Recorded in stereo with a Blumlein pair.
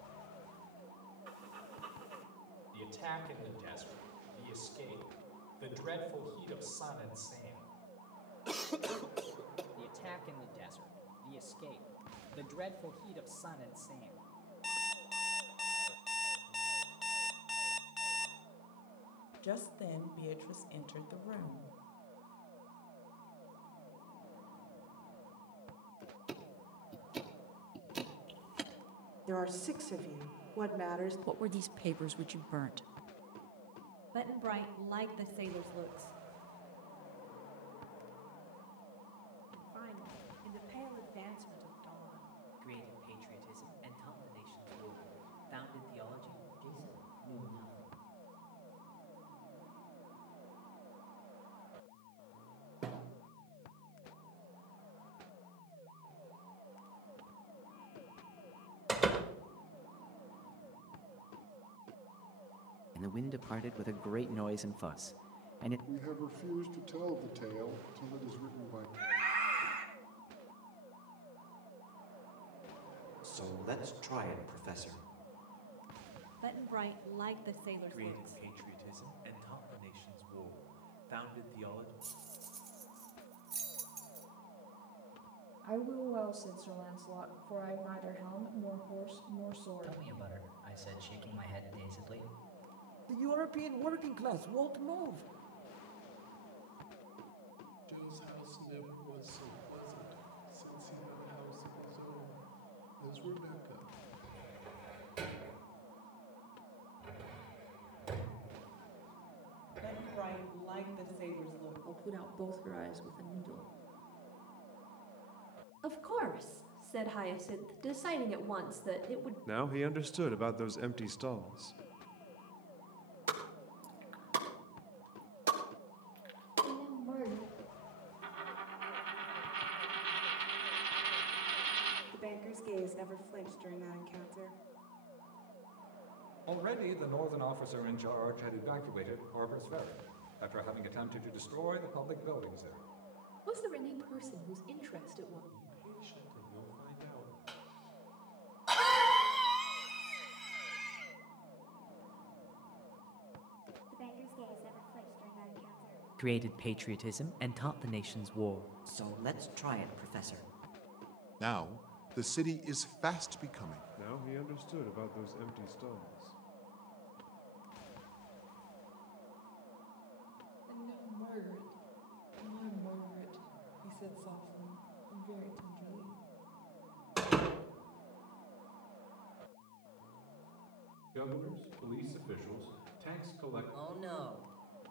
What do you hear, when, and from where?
1.3 s breathing: 50° right, 3.5 m
2.7 s a man speaking: 55° right, 5 m
8.5 s a cough: 5° right, 1.3 m
9.8 s a man speaking: 15° right, 1.2 m
14.6 s an alarm clock: 5° left, 1.5 m
19.4 s a woman speaking: 60° left, 1.0 m
26.3 s ticking: 20° right, 1.7 m
29.3 s a woman speaking: 25° right, 2.5 m
31.3 s a woman speaking: 45° right, 0.5 m
34.1 s a woman speaking: 60° right, 1.5 m
39.5 s a woman speaking: 55° right, 2.5 m
42.6 s a man speaking: 55° right, 3 m
46.6 s a man speaking: 65° right, 4.5 m
52.8 s a thud: 30° right, 4 m
58.9 s a door slam: 15° right, 2.0 m
63.0 s a man speaking: 10° right, 0.7 m
65.9 s a man speaking: 45° right, 3 m
69.0 s a scream: 65° right, 4 m
73.2 s a man speaking: 60° right, 3 m
76.4 s a woman speaking: 70° right, 0.7 m
77.9 s a man speaking: 65° right, 1.8 m
82.0 s keys jangling: 35° right, 2.5 m
85.6 s a woman speaking: 45° right, 2 m
89.8 s a man speaking: 50° right, 5 m
93.1 s a man speaking: 50° right, 0.8 m
97.9 s a woman speaking: 65° right, 3 m
104.2 s a cupboard door: 40° right, 4.5 m
109.8 s a woman speaking: 45° right, 4.5 m
111.8 s a woman speaking: 15° right, 3 m
115.8 s a woman speaking: 30° right, 1.8 m
119.5 s a man speaking: 10° right, 0.9 m
123.3 s a pop: 65° right, 1.9 m
126.6 s a woman speaking: 25° right, 3 m
128.2 s a dropped coin: 55° right, 1.9 m
132.1 s a woman speaking: 35° right, 3 m
136.5 s a man speaking: 65° right, 1.7 m
143.5 s a woman speaking: 35° right, 3.5 m
145.5 s a man speaking: 65° right, 2.5 m
147.5 s a cough: 10° right, 2 m
153.9 s a woman speaking: 30° right, 2.5 m
156.2 s a man speaking: straight ahead, 0.5 m
158.9 s a man speaking: 60° right, 1.5 m
161.4 s a man speaking: 5° right, 0.6 m
164.0 s a man speaking: 45° left, 0.6 m
170.7 s a woman speaking: 65° right, 4 m
177.2 s a door slam: 10° right, 2.5 m
181.1 s a man speaking: 65° right, 4.5 m
183.7 s a man speaking: 20° right, 2.5 m